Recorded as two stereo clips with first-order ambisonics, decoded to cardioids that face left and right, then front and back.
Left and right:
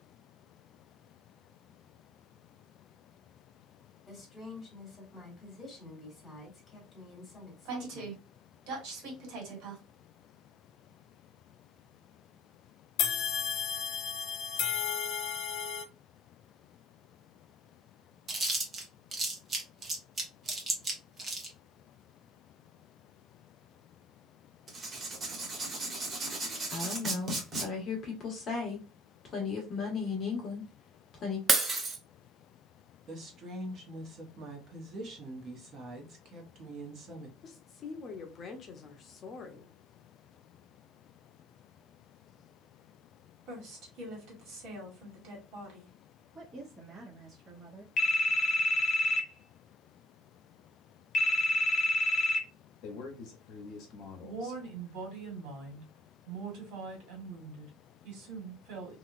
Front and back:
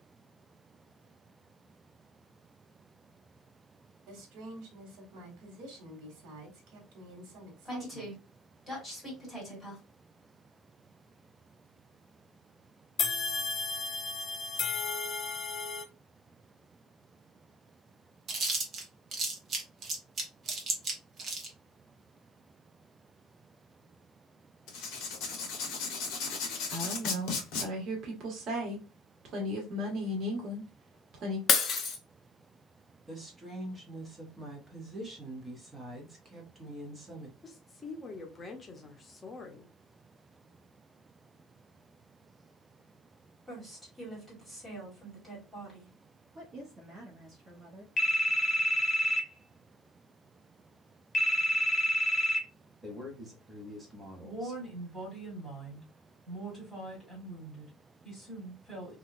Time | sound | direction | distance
4.1 | a woman speaking | 175° left | 1.5 m
7.7 | a woman speaking | 90° right | 2.0 m
13.0 | a bell | 60° left | 0.6 m
18.3 | chewing | 145° right | 0.9 m
24.7 | writing | 25° right | 1.0 m
26.7 | a woman speaking | 140° left | 1.1 m
31.5 | breaking glass | 30° right | 0.6 m
33.1 | a woman speaking | 110° right | 1.0 m
37.4 | a woman speaking | 60° left | 0.7 m
43.5 | a woman speaking | 95° right | 1.9 m
46.4 | a woman speaking | 145° right | 1.1 m
48.0 | a phone ringing | 50° left | 0.6 m
52.8 | a man speaking | 95° left | 0.9 m
54.2 | a woman speaking | 90° right | 2 m